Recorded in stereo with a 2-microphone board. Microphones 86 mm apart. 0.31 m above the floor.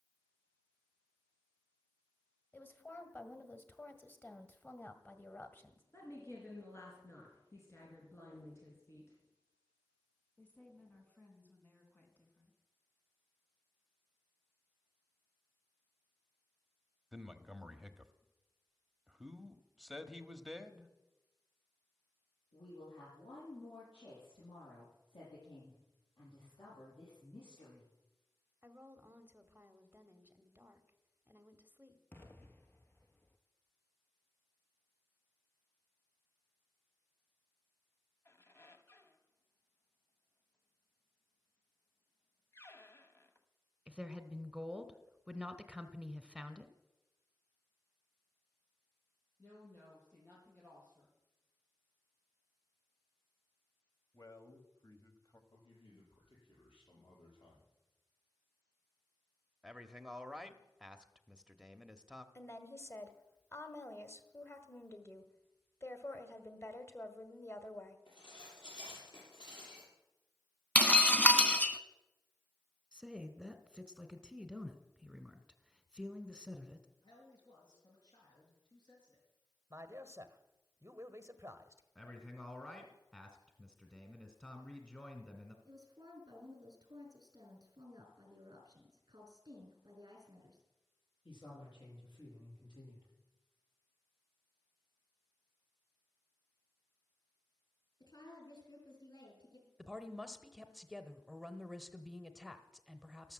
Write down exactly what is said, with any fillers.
It was formed by one of those torrents of stones flung out by the eruptions. Let me give him the last knock. He staggered blindly to his feet. They say men are friends when they are quite different. Then Montgomery hiccoughed. Who said he was dead? We will have one more chase tomorrow, said the king, and discover this mystery. I rolled onto a pile of dunnage in the dark, and I went to sleep. If there had been gold, would not the company have found it? No, no, say nothing at all, sir. Well, Friedrich, I'll give you the particulars some other time. Everything all right? Asked Mister Damon as Tom. And then he said, Ah, Melius, who hath wounded you? Therefore it had been better to have ridden the other way. Say, that fits like a tea, don't it? He remarked, feeling the set of it. I always was, from a child, too sensitive. My dear sir, you will be surprised. Everything all right? Asked Mister Damon as Tom rejoined them in the... It was formed by one of those torrents of stones flung out by the eruptions, called Sting by the Icelanders. He saw my change of feeling and continued. The trial of this group was delayed to give... The party must be kept together or run the risk of being attacked and perhaps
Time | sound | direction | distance
2.5 | a woman speaking | 25° left (ahead or behind) | 1.5 m
5.9 | a woman speaking | 35° left (ahead or behind) | 4 m
10.4 | a woman speaking | 20° left (ahead or behind) | 3 m
17.1 | a man speaking | 5° right (ahead or behind) | 1.3 m
22.5 | a woman speaking | 70° left (ahead or behind) | 8 m
28.6 | a woman speaking | 20° right (ahead or behind) | 1.3 m
32.1 | an explosion | 25° left (ahead or behind) | 1.4 m
38.2 | a squeak | 30° left (ahead or behind) | 1.2 m
43.9 | a woman speaking | 10° right (ahead or behind) | 1.0 m
49.4 | a woman speaking | 25° left (ahead or behind) | 10 m
54.1 | a man speaking | 45° left (ahead or behind) | 1.6 m
55.5 | a man speaking | 80° left | 8.5 m
59.6 | a man speaking | 10° right (ahead or behind) | 1.0 m
62.4 | a woman speaking | 35° left (ahead or behind) | 1.4 m
68.1 | dishes clattering | 85° left | 6 m
70.8 | breaking glass | 20° left (ahead or behind) | 1.0 m
72.9 | a man speaking | 5° right (ahead or behind) | 1.2 m
77.0 | a man speaking | 55° left (ahead or behind) | 5 m
79.7 | a man speaking | 35° right (ahead or behind) | 1.0 m
82.0 | a man speaking | 15° left (ahead or behind) | 1.4 m
85.7 | a woman speaking | 50° right (ahead or behind) | 5 m
91.2 | a man speaking | 65° left (ahead or behind) | 7.5 m
98.0 | a woman speaking | 55° left (ahead or behind) | 5.5 m
99.8 | a woman speaking | 5° right (ahead or behind) | 0.9 m